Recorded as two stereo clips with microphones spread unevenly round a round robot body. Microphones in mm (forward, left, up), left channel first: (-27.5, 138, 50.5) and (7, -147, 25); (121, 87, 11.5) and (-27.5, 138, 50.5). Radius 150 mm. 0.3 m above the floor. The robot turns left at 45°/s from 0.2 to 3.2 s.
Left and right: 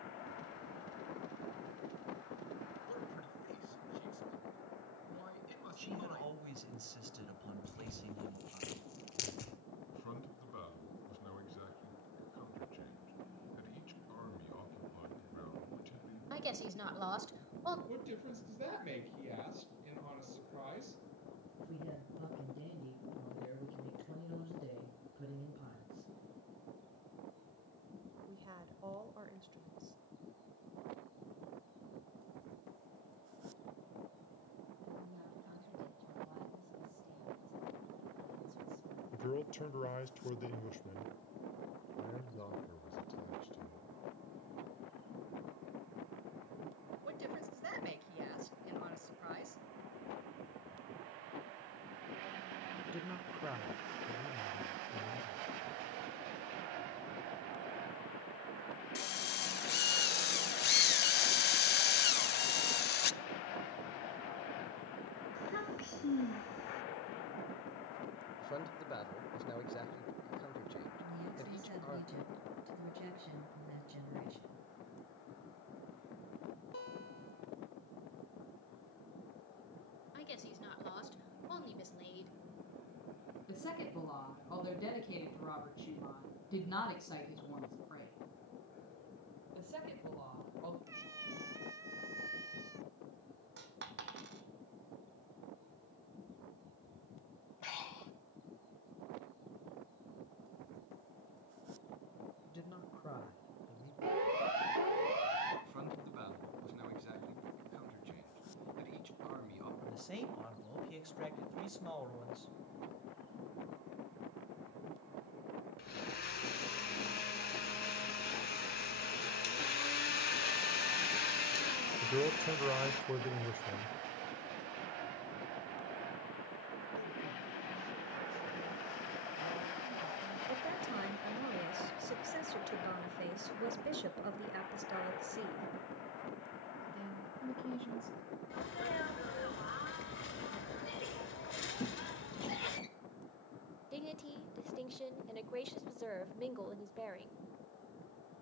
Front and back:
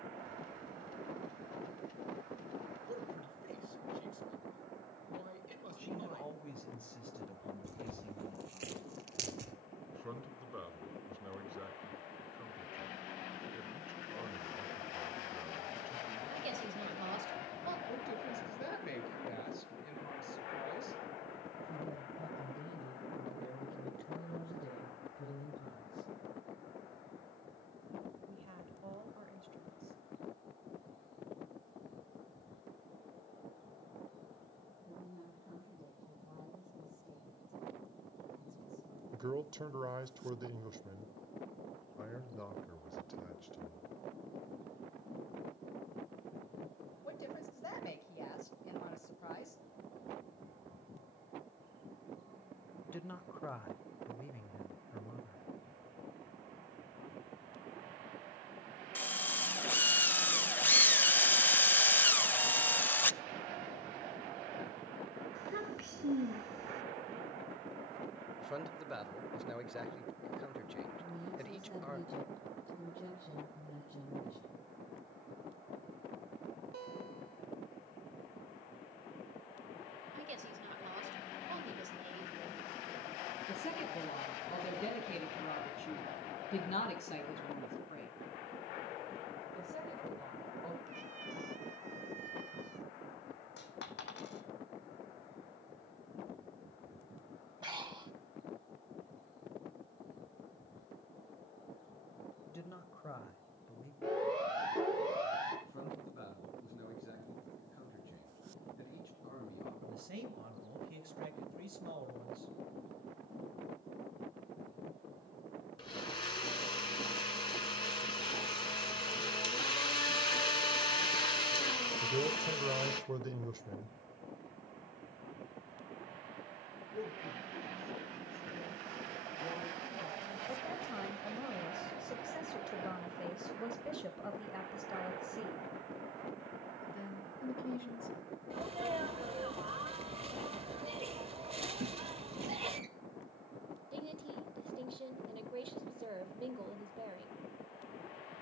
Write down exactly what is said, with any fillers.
What a pretty face, she exclaimed. Why, it must be mine. She had always insisted upon placing him first. The front of the battle was now exactly counter to, and each army occupied the ground it took. I guess he's not lost. Oh, what difference does that make? He asked, in honest surprise. If we had luck indeed, over there we can make twenty loaves a day, putting in pies. We had all our instruments. The girl turned her eyes toward the Englishman. Iron knocker was attached to it. What difference does that make? He asked, in honest surprise. Did not cry, but wouldn't have been The front of the battle was now exactly counterchanged, and each army to the rejection from that generation. I guess he's not lost, only mislaid. The second Ballade, although dedicated to Robert Schumann, did not excite his warmth of praise. The second Ballade, although did not cry, but weep. The front of the battle was now exactly counterchanged, and each army offered. From the same envelope, he extracted three smaller ones. The girl turned her eyes toward the Englishman. What a pretty face, she exclaimed. Why, it must be mine. At that time, Honorius, successor to Boniface, was bishop of the Apostolic See. Then, on occasions, dignity, distinction, and a gracious reserve mingle in his bearing.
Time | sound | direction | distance
2.9 | a man speaking | 140° left | 3.5 m
5.8 | a man speaking | 90° right | 1.6 m
7.6 | tearing paper | 155° left | 3.5 m
9.9 | a man speaking | 80° left | 3 m
16.3 | a woman speaking | 155° right | 1.9 m
17.9 | a woman speaking | 15° right | 6 m
21.6 | a man speaking | 25° right | 5 m
28.3 | a woman speaking | 145° right | 1.0 m
34.8 | a woman speaking | 100° right | 8 m
39.1 | a man speaking | 105° left | 0.9 m
42.0 | a man speaking | 40° left | 1.4 m
47.0 | a woman speaking | 65° right | 1.9 m
52.9 | a man speaking | 15° right | 1.0 m
59.0 | a drill | 45° left | 0.5 m
65.3 | a child speaking | 150° left | 3 m
68.4 | a man speaking | 35° left | 1.0 m
71.0 | a woman speaking | 95° right | 7.5 m
76.7 | a guitar | 150° left | 3 m
80.1 | a woman speaking | 130° left | 1.8 m
83.5 | a woman speaking | 20° left | 3 m
89.5 | a woman speaking | 90° right | 9.5 m
90.9 | a cat meowing | 155° right | 0.7 m
93.6 | a dropped coin | 25° right | 1.6 m
97.6 | breathing | 95° left | 2.5 m
102.5 | a man speaking | 20° left | 1.8 m
104.0 | a siren | 105° right | 7 m
105.6 | a man speaking | 85° right | 3.5 m
109.8 | a man speaking | 170° right | 1.9 m
115.8 | a blender | 40° left | 2.5 m
122.0 | a man speaking | 140° right | 1.0 m
126.9 | a man speaking | 85° right | 7.5 m
130.5 | a woman speaking | 100° right | 1.3 m
136.8 | a woman speaking | 10° right | 4.5 m
138.5 | a sneeze | 115° left | 1.1 m
141.8 | a squeak | 170° left | 0.8 m
143.9 | a woman speaking | 160° right | 1.3 m